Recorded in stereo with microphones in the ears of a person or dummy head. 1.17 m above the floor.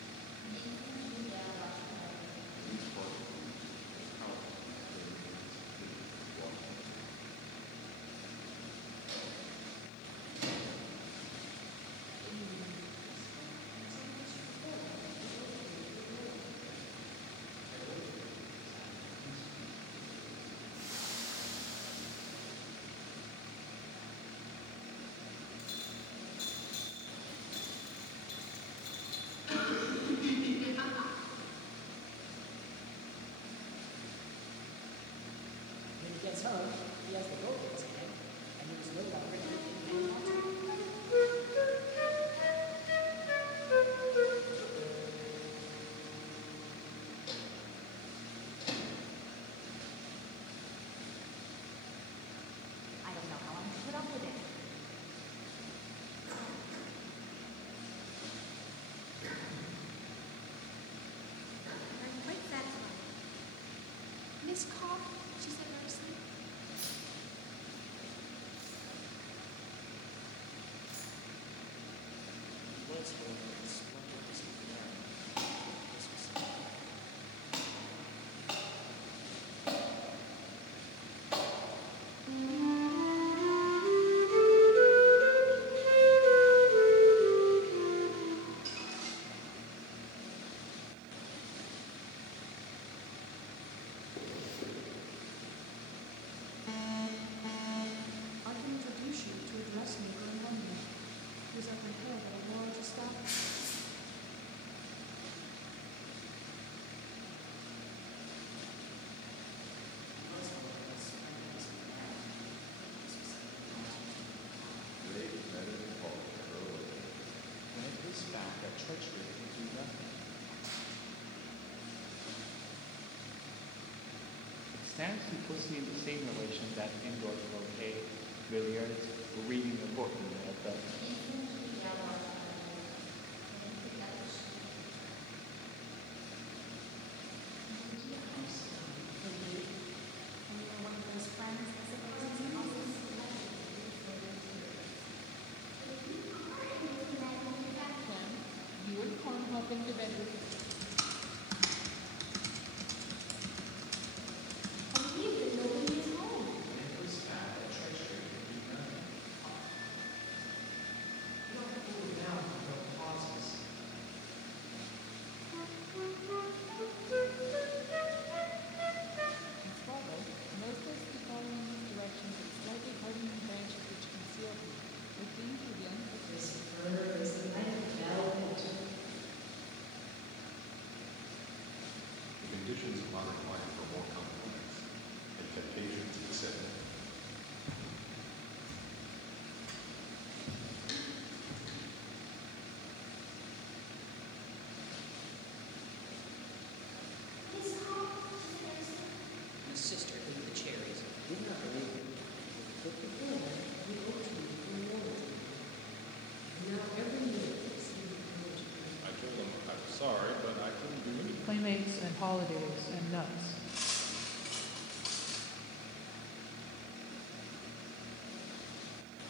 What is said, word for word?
Gets home, he has the book in his hand, and he was no longer anything to hang on to. I don't know how I'm going to put up with it. I'm quite satisfied. Miss Cobb, she said Mercy. Let's go and splendid this again. This was I can introduce you to a dressmaker in London. He was at the head of a large establishment. When it was back at treachery could do nothing. It stands implicitly in the same relation that indoor croquet, billiards, or reading a book in the bed. You and Corn hop into bed with you. I believe that nobody is home. It was bad at treachery. Not fooled now for no causes. Instead, most following these directions of slightly hardening branches which conceal them, looking for the unpurpose. This fur is the night of velvet. The conditions of modern life are more complex, and temptations excessive. My sister ate the cherries. Did not believe it. But before that, we hoped to be rewarded. Now every year we see the village. I told them I was sorry, but I couldn't do anything. Playmates and holidays and nuts.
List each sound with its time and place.
0.4 s a woman speaking: 40° right (ahead or behind), 2.5 m
2.5 s a man speaking: 65° left (ahead or behind), 0.8 m
9.1 s a microwave: 60° right (ahead or behind), 1.9 m
12.2 s a woman speaking: 35° right (ahead or behind), 1.0 m
14.5 s a woman speaking: 45° left (ahead or behind), 1.6 m
17.7 s a man speaking: 30° right (ahead or behind), 3 m
20.7 s frying: 10° right (ahead or behind), 1.0 m
25.6 s a clink: 75° left (ahead or behind), 2 m
29.5 s laughter: 70° left (ahead or behind), 3.5 m
36.0 s a man speaking: 35° right (ahead or behind), 0.9 m
39.5 s a flute: 55° left (ahead or behind), 0.8 m
44.8 s a piano: centre (ahead or behind), 0.5 m
47.3 s a microwave: 15° left (ahead or behind), 1.4 m
53.0 s a woman speaking: centre (ahead or behind), 1.0 m
56.3 s a cough: 60° right (ahead or behind), 1.9 m
61.9 s a woman speaking: 55° left (ahead or behind), 0.7 m
64.4 s a woman speaking: 75° right (ahead or behind), 0.5 m
66.8 s keys jangling: 50° right (ahead or behind), 2.5 m
72.7 s a man speaking: 25° left (ahead or behind), 0.8 m
75.4 s an alarm: 5° left (ahead or behind), 2.5 m
82.3 s a flute: 35° right (ahead or behind), 0.5 m
88.5 s crumpling: 45° right (ahead or behind), 1.6 m
94.2 s a zipper: 45° left (ahead or behind), 1.6 m
96.7 s an alarm: 25° left (ahead or behind), 1.0 m
98.5 s a woman speaking: 65° right (ahead or behind), 0.5 m
103.2 s tearing paper: 55° left (ahead or behind), 1.9 m
110.2 s a man speaking: 60° left (ahead or behind), 2.5 m
114.9 s a man speaking: 15° left (ahead or behind), 1.2 m
117.7 s a man speaking: 30° left (ahead or behind), 0.8 m
120.6 s a gunshot: 20° right (ahead or behind), 0.8 m
124.7 s a man speaking: 15° right (ahead or behind), 0.8 m
130.8 s a woman speaking: 80° right, 1.9 m
137.7 s a woman speaking: 30° left (ahead or behind), 2.5 m
139.2 s a woman speaking: 15° right (ahead or behind), 1.1 m
142.1 s a woman speaking: 55° right (ahead or behind), 3 m
146.0 s a woman speaking: 85° right, 3.5 m
148.1 s a woman speaking: 10° left (ahead or behind), 1.0 m
150.4 s typing on a keyboard: 25° right (ahead or behind), 0.6 m
154.9 s a woman speaking: 5° left (ahead or behind), 1.5 m
156.7 s a man speaking: 40° left (ahead or behind), 2.5 m
159.6 s a flute: 75° left (ahead or behind), 3.5 m
161.5 s a man speaking: 75° left (ahead or behind), 2.5 m
165.5 s a flute: 10° right (ahead or behind), 0.5 m
169.6 s a man speaking: 15° left (ahead or behind), 0.8 m
176.3 s a woman speaking: 60° right (ahead or behind), 3.5 m
182.4 s a man speaking: 20° right (ahead or behind), 1.2 m
186.8 s a whoosh: 60° right (ahead or behind), 0.9 m
190.9 s dishes clattering: 75° left (ahead or behind), 2.5 m
197.5 s a woman speaking: 40° left (ahead or behind), 3 m
199.6 s a man speaking: 65° right (ahead or behind), 1.1 m
201.1 s a man speaking: 30° left (ahead or behind), 0.8 m
203.0 s a woman speaking: 45° left (ahead or behind), 1.9 m
209.0 s a man speaking: 55° right (ahead or behind), 0.9 m
211.4 s a woman speaking: 15° left (ahead or behind), 0.6 m
213.7 s cutlery clinking: 5° right (ahead or behind), 1.7 m